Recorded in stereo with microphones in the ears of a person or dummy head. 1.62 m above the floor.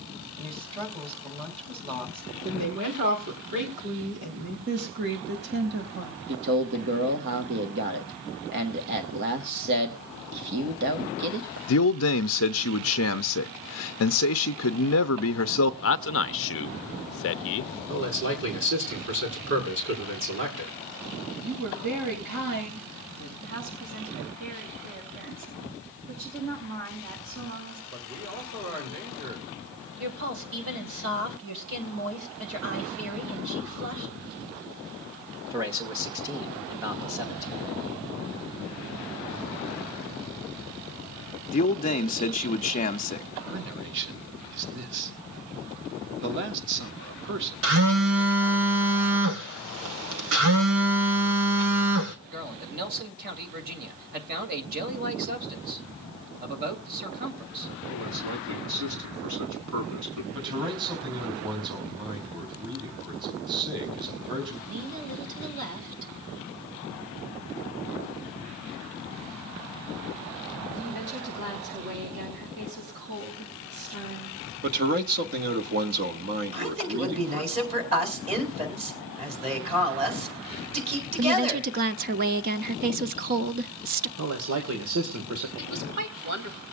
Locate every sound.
0.4 s a woman speaking: 30° right (ahead or behind), 3.5 m
2.4 s a woman speaking: 60° right (ahead or behind), 4 m
4.7 s a woman speaking: 60° right (ahead or behind), 2.5 m
6.3 s a man speaking: 60° right (ahead or behind), 1.1 m
11.7 s a man speaking: 75° left (ahead or behind), 0.5 m
15.8 s a man speaking: 65° left (ahead or behind), 0.5 m
17.9 s a man speaking: 65° right (ahead or behind), 5 m
21.4 s a woman speaking: 70° right (ahead or behind), 6.5 m
23.4 s a woman speaking: 60° right (ahead or behind), 6.5 m
27.9 s a man speaking: 50° right (ahead or behind), 4.5 m
30.0 s a woman speaking: 80° right, 4 m
35.5 s a man speaking: 10° right (ahead or behind), 0.8 m
41.5 s a man speaking: 40° left (ahead or behind), 0.7 m
43.5 s a man speaking: 60° right (ahead or behind), 1.3 m
47.6 s a phone buzzing: 75° right (ahead or behind), 1.5 m
52.3 s a man speaking: 50° right (ahead or behind), 2.5 m
57.9 s a man speaking: 75° right (ahead or behind), 3.5 m
60.3 s a man speaking: 25° right (ahead or behind), 3.5 m
64.7 s a woman speaking: 45° right (ahead or behind), 2.5 m
70.7 s a woman speaking: 60° right (ahead or behind), 4.5 m
74.6 s a man speaking: 50° right (ahead or behind), 1.3 m
76.5 s a woman speaking: 35° right (ahead or behind), 4 m
81.2 s a woman speaking: 50° right (ahead or behind), 0.7 m
84.2 s a man speaking: 80° right, 1.8 m
85.6 s a woman speaking: 65° right (ahead or behind), 2.5 m